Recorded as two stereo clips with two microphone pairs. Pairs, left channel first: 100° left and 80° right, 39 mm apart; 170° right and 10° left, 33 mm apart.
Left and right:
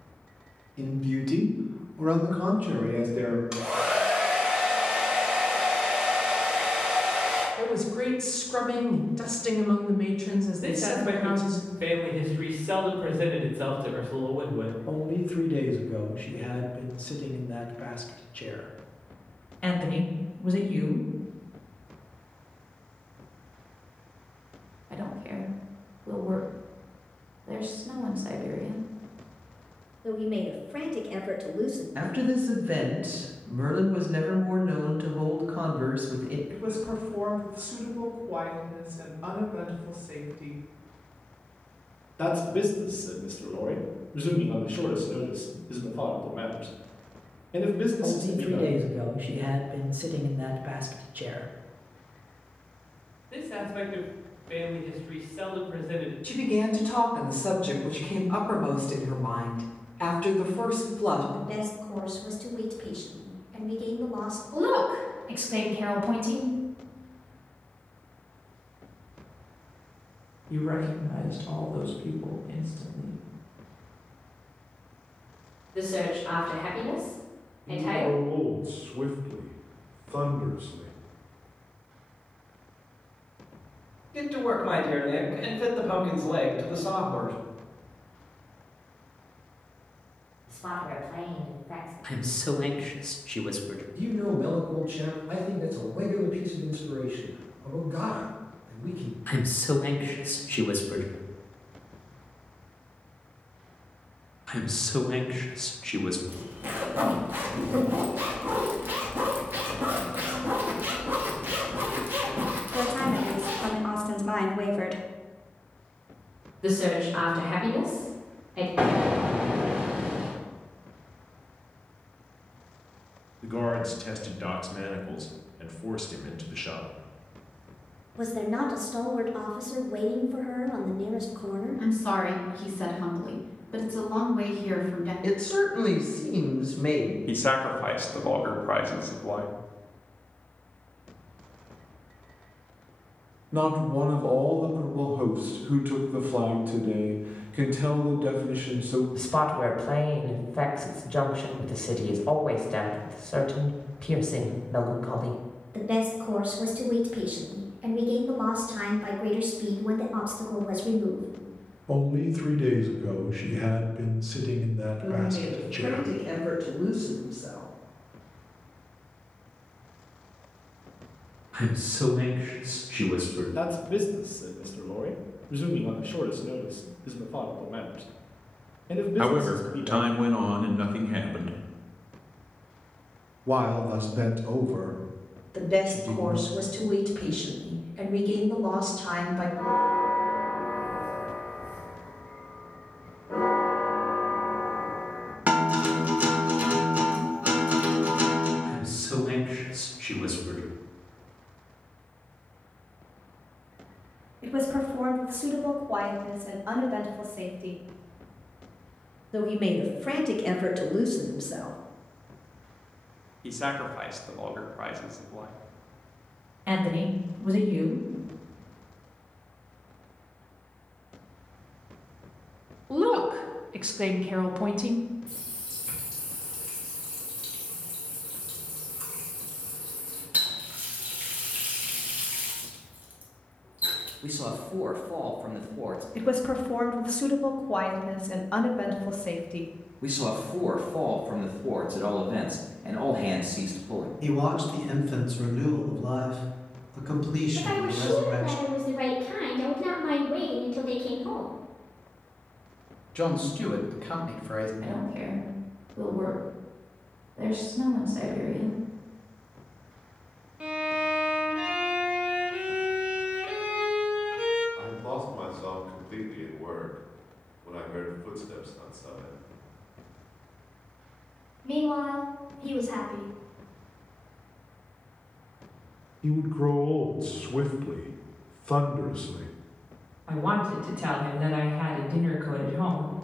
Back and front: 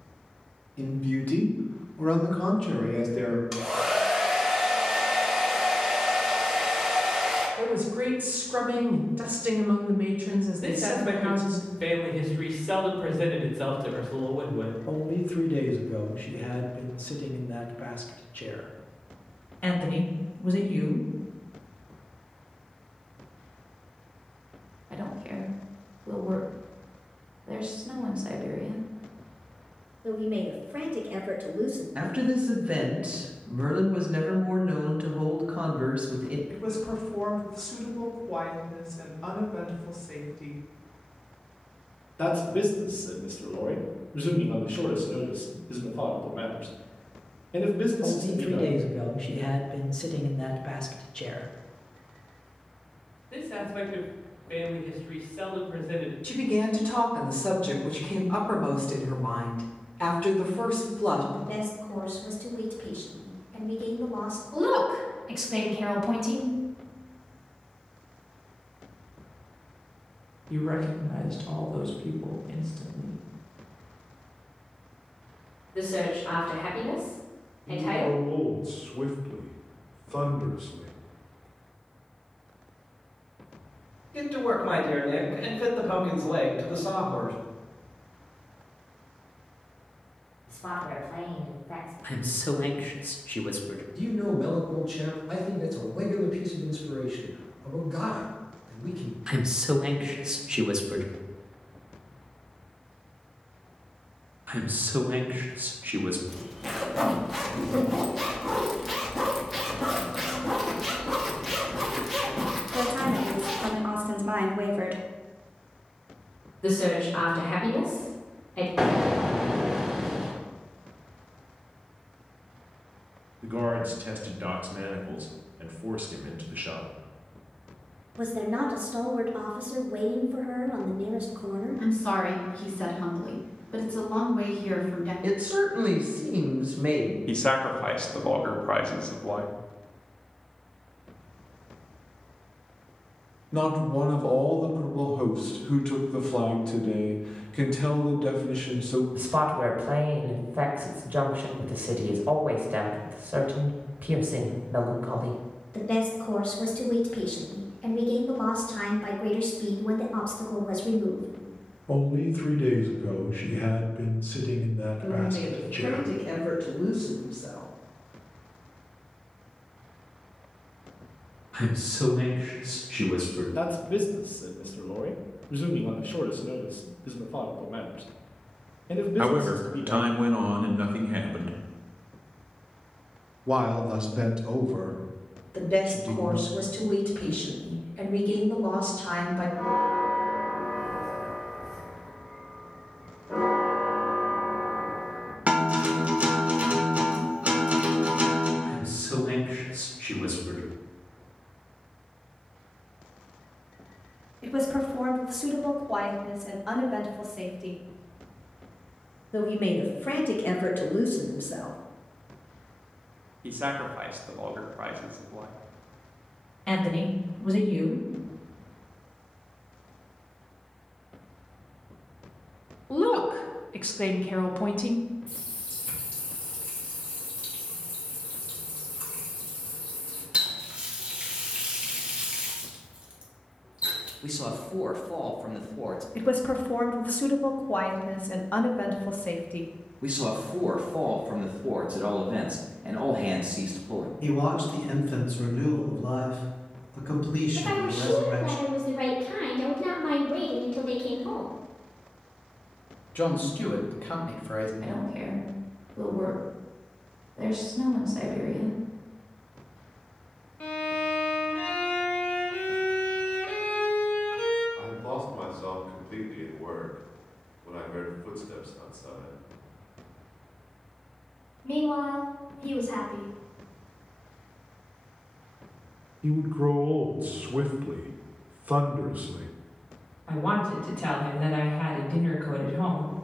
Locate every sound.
0.8 s a man speaking: 165° left, 1.0 m; by 3.4 s 95° right, 1.5 m
3.5 s a hair dryer: 80° right, 1.2 m
7.6 s a woman speaking: 30° left, 0.9 m
10.6 s a man speaking: 100° right, 1.5 m
14.9 s a man speaking: 150° left, 0.7 m
19.6 s a woman speaking: 160° left, 1.0 m
24.9 s a woman speaking: 45° right, 0.7 m
30.0 s a woman speaking: 10° right, 0.7 m
31.9 s a woman speaking: 40° right, 0.9 m
36.5 s a woman speaking: 100° right, 1.3 m
42.2 s a man speaking: 150° left, 1.1 m
48.0 s a man speaking: 110° right, 0.7 m
53.3 s a man speaking: 155° left, 2.0 m
56.2 s a woman speaking: 150° left, 1.4 m
61.3 s a woman speaking: straight behind, 1.4 m
64.5 s a woman speaking: 85° right, 1.7 m
70.5 s a woman speaking: 115° left, 0.7 m
75.8 s a woman speaking: 170° left, 1.7 m
77.7 s a man speaking: 95° right, 1.5 m
84.1 s a man speaking: 160° left, 1.8 m
90.5 s a woman speaking: straight behind, 1.0 m
92.0 s a man speaking: 175° left, 0.7 m
94.0 s a man speaking: 90° right, 1.6 m
99.3 s a man speaking: 75° left, 0.7 m
104.5 s a man speaking: 25° left, 0.6 m
106.3 s a zipper: 90° right, 0.6 m
112.7 s a woman speaking: 30° left, 0.7 m
116.6 s a woman speaking: 145° right, 1.4 m
118.8 s an explosion: 75° right, 1.1 m
123.4 s a man speaking: 20° left, 0.7 m
128.2 s a woman speaking: 5° left, 0.6 m
131.8 s a woman speaking: 145° left, 1.9 m
135.2 s a woman speaking: 40° left, 1.0 m
137.3 s a man speaking: 130° left, 0.6 m
143.5 s a man speaking: 110° right, 0.9 m
149.1 s a woman speaking: 40° left, 0.9 m
155.7 s a woman speaking: 125° right, 1.0 m
161.9 s a man speaking: 160° right, 0.9 m
165.0 s a woman speaking: 170° right, 0.7 m
171.5 s a man speaking: 130° right, 0.9 m
173.6 s a man speaking: 150° left, 0.5 m
179.2 s a man speaking: 20° right, 0.6 m
183.5 s a man speaking: 60° right, 0.6 m
185.5 s a woman speaking: 175° left, 1.7 m
189.6 s a bell: 110° left, 0.9 m
195.5 s a guitar: 35° right, 0.6 m
198.6 s a man speaking: straight behind, 1.9 m
204.4 s a woman speaking: 80° right, 0.9 m
209.3 s a woman speaking: straight behind, 0.6 m
213.4 s a man speaking: 20° left, 0.6 m
216.7 s a woman speaking: 115° right, 0.9 m
222.9 s a woman speaking: 130° right, 0.5 m
225.3 s a running tap: 175° left, 1.4 m
230.3 s a running tap: 45° right, 0.7 m
234.2 s a man speaking: 95° right, 0.7 m
236.2 s a woman speaking: 160° left, 0.6 m
240.0 s a man speaking: 40° right, 0.9 m
244.2 s a man speaking: 175° right, 1.2 m
247.6 s a woman speaking: 155° left, 0.9 m
253.2 s a man speaking: 160° left, 0.9 m
254.8 s a woman speaking: 85° right, 1.6 m
260.6 s a violin: 135° right, 0.5 m
264.8 s a man speaking: 150° left, 1.7 m
271.6 s a woman speaking: 175° left, 1.7 m
276.2 s a man speaking: 40° left, 0.7 m
280.3 s a woman speaking: 130° right, 1.8 m